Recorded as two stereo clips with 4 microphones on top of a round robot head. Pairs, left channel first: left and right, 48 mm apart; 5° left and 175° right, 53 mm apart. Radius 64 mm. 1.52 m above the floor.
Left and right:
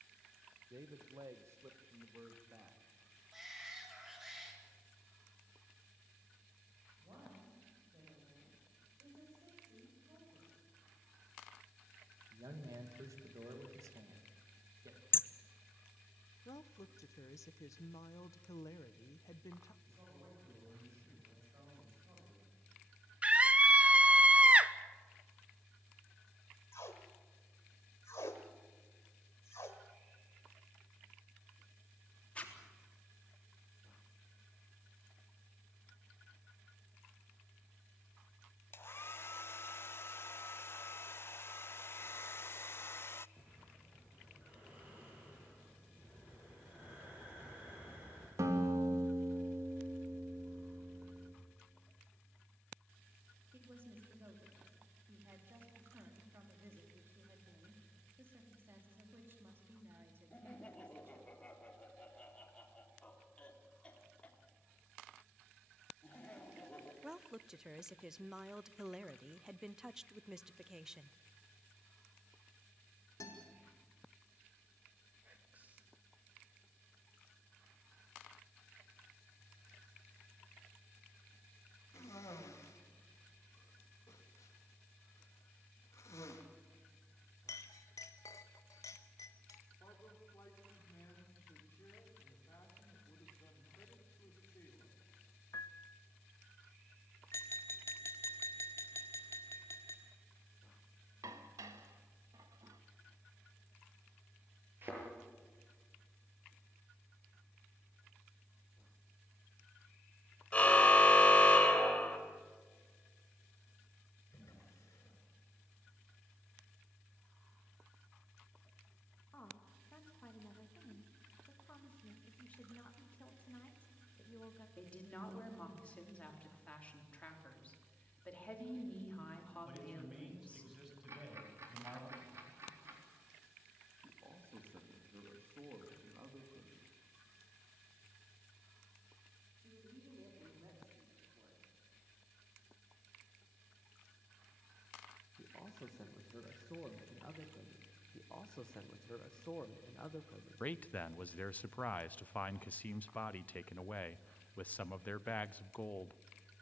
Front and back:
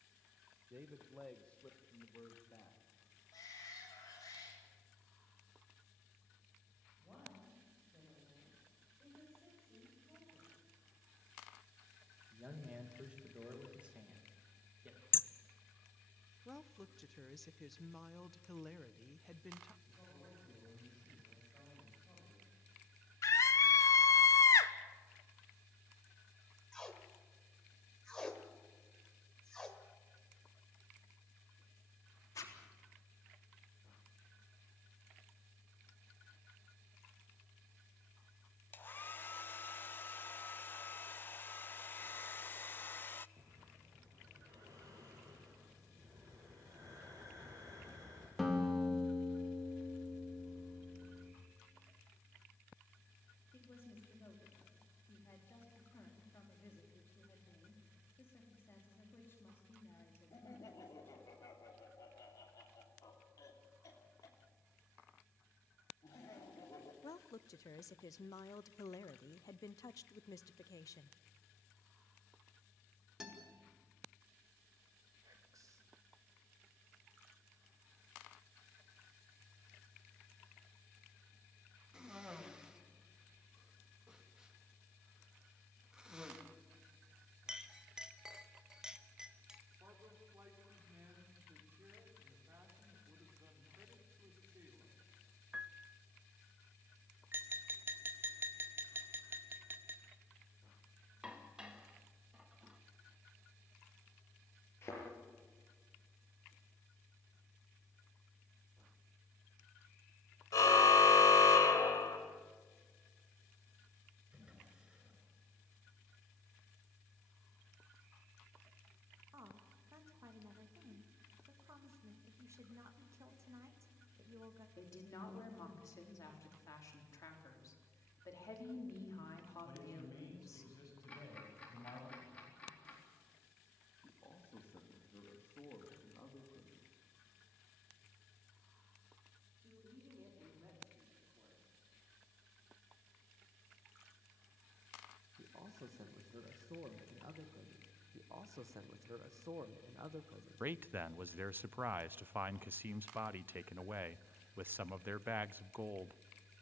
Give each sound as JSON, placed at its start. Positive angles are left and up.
{"t": 0.7, "sound": "a man speaking", "azimuth_deg": -120, "distance_m": 1.2}
{"t": 3.3, "sound": "a shout", "azimuth_deg": -15, "distance_m": 9.5}
{"t": 7.0, "sound": "a woman speaking", "azimuth_deg": -90, "distance_m": 7.5}
{"t": 12.3, "sound": "a man speaking", "azimuth_deg": -100, "distance_m": 2.0}
{"t": 15.1, "sound": "hammering", "azimuth_deg": 50, "distance_m": 0.5}
{"t": 16.4, "sound": "a woman speaking", "azimuth_deg": 90, "distance_m": 0.8}
{"t": 19.8, "sound": "a man speaking", "azimuth_deg": -70, "distance_m": 9.5}
{"t": 23.2, "sound": "a scream", "azimuth_deg": -25, "distance_m": 1.3}
{"t": 26.7, "sound": "tape being pulled", "azimuth_deg": 80, "distance_m": 1.5}
{"t": 32.4, "sound": "a zipper", "azimuth_deg": 25, "distance_m": 4.0}
{"t": 38.7, "sound": "a hair dryer", "azimuth_deg": 55, "distance_m": 0.6}
{"t": 43.4, "sound": "breathing", "azimuth_deg": -155, "distance_m": 9.0}
{"t": 48.4, "sound": "a guitar", "azimuth_deg": -85, "distance_m": 3.0}
{"t": 53.5, "sound": "a woman speaking", "azimuth_deg": -50, "distance_m": 3.5}
{"t": 60.3, "sound": "laughter", "azimuth_deg": 25, "distance_m": 3.0}
{"t": 67.0, "sound": "a woman speaking", "azimuth_deg": -10, "distance_m": 0.6}
{"t": 73.2, "sound": "a guitar", "azimuth_deg": 105, "distance_m": 5.5}
{"t": 75.2, "sound": "whispering", "azimuth_deg": -150, "distance_m": 2.5}
{"t": 81.9, "sound": "a cough", "azimuth_deg": 110, "distance_m": 3.0}
{"t": 87.5, "sound": "a clink", "azimuth_deg": 110, "distance_m": 1.0}
{"t": 89.8, "sound": "a man speaking", "azimuth_deg": 140, "distance_m": 4.5}
{"t": 95.5, "sound": "a piano", "azimuth_deg": 110, "distance_m": 1.0}
{"t": 97.3, "sound": "tapping", "azimuth_deg": 140, "distance_m": 1.7}
{"t": 101.2, "sound": "dishes clattering", "azimuth_deg": -95, "distance_m": 1.1}
{"t": 104.8, "sound": "a thud", "azimuth_deg": -45, "distance_m": 6.5}
{"t": 110.5, "sound": "a car horn", "azimuth_deg": 25, "distance_m": 3.5}
{"t": 114.3, "sound": "a drawer", "azimuth_deg": 115, "distance_m": 8.5}
{"t": 119.3, "sound": "a woman speaking", "azimuth_deg": 155, "distance_m": 2.5}
{"t": 124.8, "sound": "a woman speaking", "azimuth_deg": 30, "distance_m": 4.0}
{"t": 129.6, "sound": "a man speaking", "azimuth_deg": -20, "distance_m": 8.0}
{"t": 131.1, "sound": "ticking", "azimuth_deg": -65, "distance_m": 4.0}
{"t": 134.0, "sound": "a man speaking", "azimuth_deg": -50, "distance_m": 2.5}
{"t": 139.6, "sound": "a man speaking", "azimuth_deg": -120, "distance_m": 4.5}
{"t": 145.4, "sound": "a man speaking", "azimuth_deg": 175, "distance_m": 1.3}
{"t": 148.1, "sound": "a man speaking", "azimuth_deg": 165, "distance_m": 1.2}
{"t": 150.6, "sound": "a man speaking", "azimuth_deg": 140, "distance_m": 0.5}